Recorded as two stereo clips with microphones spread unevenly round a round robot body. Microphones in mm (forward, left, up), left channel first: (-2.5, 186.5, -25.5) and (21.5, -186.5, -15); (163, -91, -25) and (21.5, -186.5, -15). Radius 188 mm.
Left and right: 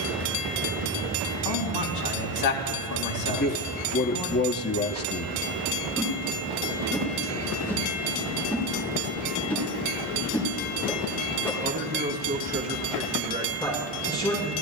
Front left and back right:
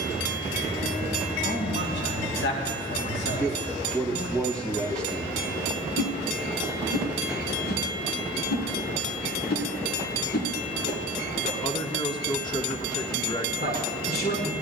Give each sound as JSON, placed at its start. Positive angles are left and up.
{"t": 1.4, "sound": "a man speaking", "azimuth_deg": 60, "distance_m": 3.5}
{"t": 3.3, "sound": "a man speaking", "azimuth_deg": 110, "distance_m": 0.6}
{"t": 6.0, "sound": "a whoosh", "azimuth_deg": 10, "distance_m": 4.0}
{"t": 11.6, "sound": "a man speaking", "azimuth_deg": -20, "distance_m": 1.4}
{"t": 13.6, "sound": "a man speaking", "azimuth_deg": 15, "distance_m": 7.5}